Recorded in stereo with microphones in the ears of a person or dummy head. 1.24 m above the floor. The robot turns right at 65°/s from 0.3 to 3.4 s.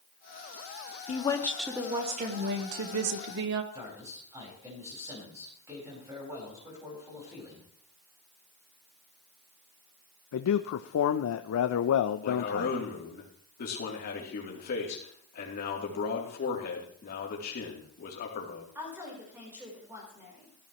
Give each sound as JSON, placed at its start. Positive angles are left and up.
{"t": 1.1, "sound": "a woman speaking", "azimuth_deg": 150, "distance_m": 1.4}
{"t": 3.7, "sound": "a man speaking", "side_deg": -20, "distance_m": 5.5}
{"t": 10.3, "sound": "a man speaking", "side_deg": 85, "distance_m": 0.6}
{"t": 12.2, "sound": "a man speaking", "side_deg": 45, "distance_m": 3.5}
{"t": 18.8, "sound": "a woman speaking", "side_deg": -15, "distance_m": 4.0}